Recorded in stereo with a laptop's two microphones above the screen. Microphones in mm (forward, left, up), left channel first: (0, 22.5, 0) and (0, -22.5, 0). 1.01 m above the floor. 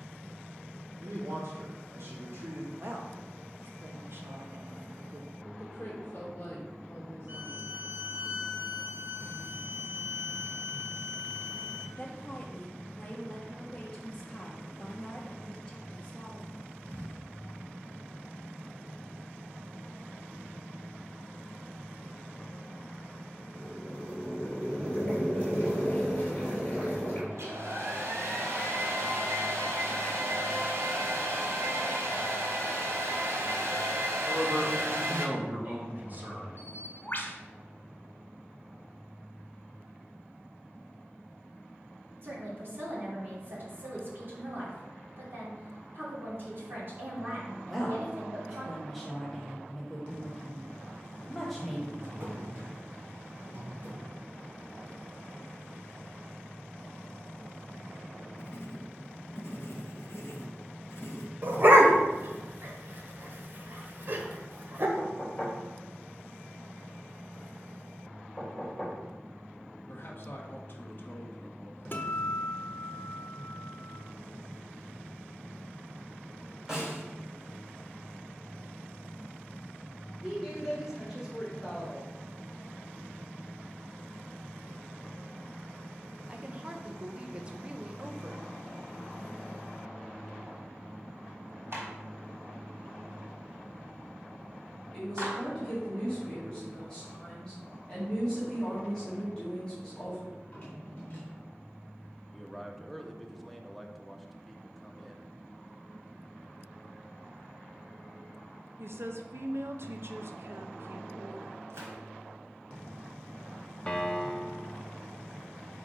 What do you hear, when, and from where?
1.0 s a man speaking: 65° right (ahead or behind), 2 m
2.8 s a woman speaking: 55° right (ahead or behind), 1.3 m
5.4 s a woman speaking: 50° left (ahead or behind), 1.4 m
7.3 s a violin: 45° right (ahead or behind), 0.8 m
12.0 s a woman speaking: 10° left (ahead or behind), 0.9 m
16.8 s a thud: 75° right (ahead or behind), 3 m
23.5 s boiling: 30° left (ahead or behind), 3.5 m
27.3 s a hair dryer: 70° right (ahead or behind), 1.5 m
34.3 s a man speaking: 40° right (ahead or behind), 2 m
36.6 s a bird: 50° left (ahead or behind), 1.1 m
42.2 s a woman speaking: 55° right (ahead or behind), 2.5 m
47.7 s a woman speaking: 5° left (ahead or behind), 0.9 m
52.0 s a drawer: 50° right (ahead or behind), 2.5 m
58.4 s writing: 55° left (ahead or behind), 1.3 m
61.4 s a dog barking: 45° right (ahead or behind), 1.3 m
65.0 s knocking: 5° left (ahead or behind), 3.5 m
69.9 s a man speaking: 45° left (ahead or behind), 0.9 m
71.9 s a guitar: 50° left (ahead or behind), 0.9 m
76.7 s a snare drum: 15° right (ahead or behind), 3 m
80.2 s a woman speaking: 5° right (ahead or behind), 2.5 m
86.3 s a woman speaking: 25° right (ahead or behind), 0.7 m
91.7 s a clap: 55° right (ahead or behind), 3.5 m
94.9 s a woman speaking: 15° left (ahead or behind), 1.8 m
100.4 s a drawer: 30° left (ahead or behind), 3.5 m
102.3 s a man speaking: centre (ahead or behind), 1.2 m
108.8 s a woman speaking: 65° right (ahead or behind), 0.8 m
111.7 s a gunshot: 65° right (ahead or behind), 2 m
113.9 s a piano: 25° left (ahead or behind), 0.9 m